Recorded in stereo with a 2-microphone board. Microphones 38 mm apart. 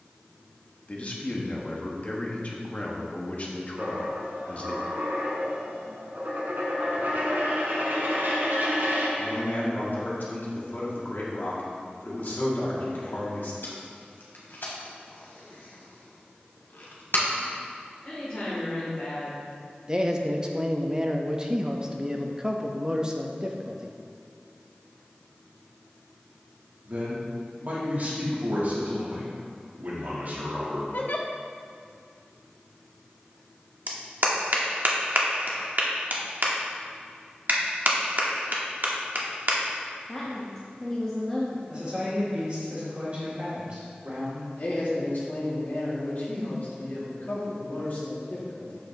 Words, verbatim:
They disputed, however, every inch of ground over which they trod, as they The young man bumped hurtedly to the foot of the great rock, but it was so dark he could hardly see. Anytime you're in bad. Day has been explaining the manner in which he hopes to be able to cope with the motor sled's difficulty. Then, might we speak voices a little? Went on Mister Harper. That meant when he was alone. A society of beasts is a collection of atoms, round. Day has been explaining the manner in which he hopes to be able to cope with the motor sled's difficulty.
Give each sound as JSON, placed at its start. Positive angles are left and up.
{"t": 0.9, "sound": "a man speaking", "side_deg": 40, "distance_m": 1.0}
{"t": 3.8, "sound": "a dropped coin", "side_deg": -70, "distance_m": 1.5}
{"t": 9.2, "sound": "a man speaking", "side_deg": 60, "distance_m": 1.6}
{"t": 13.6, "sound": "tape being pulled", "side_deg": 85, "distance_m": 1.7}
{"t": 18.0, "sound": "a woman speaking", "side_deg": 35, "distance_m": 2.0}
{"t": 19.9, "sound": "a man speaking", "side_deg": -25, "distance_m": 0.5}
{"t": 26.9, "sound": "a man speaking", "side_deg": -55, "distance_m": 1.8}
{"t": 30.9, "sound": "a giggle", "side_deg": 60, "distance_m": 0.7}
{"t": 33.9, "sound": "a clap", "side_deg": -60, "distance_m": 1.1}
{"t": 40.1, "sound": "a woman speaking", "side_deg": 10, "distance_m": 0.8}
{"t": 41.7, "sound": "a man speaking", "side_deg": -40, "distance_m": 1.8}
{"t": 44.6, "sound": "a man speaking", "side_deg": 55, "distance_m": 1.4}